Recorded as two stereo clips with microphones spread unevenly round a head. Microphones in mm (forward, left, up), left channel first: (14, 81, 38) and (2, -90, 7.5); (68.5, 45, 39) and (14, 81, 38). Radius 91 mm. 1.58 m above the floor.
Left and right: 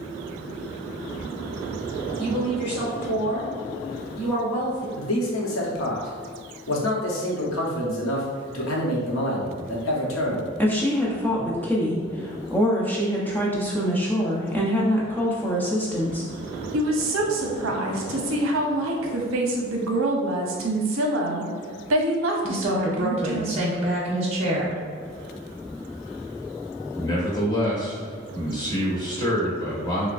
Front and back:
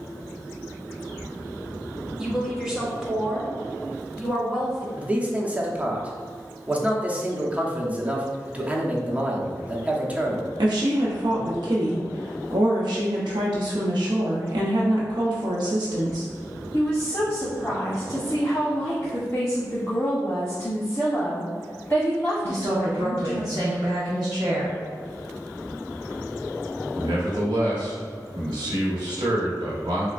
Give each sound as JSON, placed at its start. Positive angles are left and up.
{"t": 2.2, "sound": "a woman speaking", "azimuth_deg": 55, "distance_m": 1.7}
{"t": 5.0, "sound": "a man speaking", "azimuth_deg": 75, "distance_m": 1.0}
{"t": 10.6, "sound": "a woman speaking", "azimuth_deg": 165, "distance_m": 0.9}
{"t": 16.7, "sound": "a woman speaking", "azimuth_deg": -110, "distance_m": 0.8}
{"t": 22.4, "sound": "a woman speaking", "azimuth_deg": -155, "distance_m": 0.7}
{"t": 27.0, "sound": "a man speaking", "azimuth_deg": 155, "distance_m": 1.2}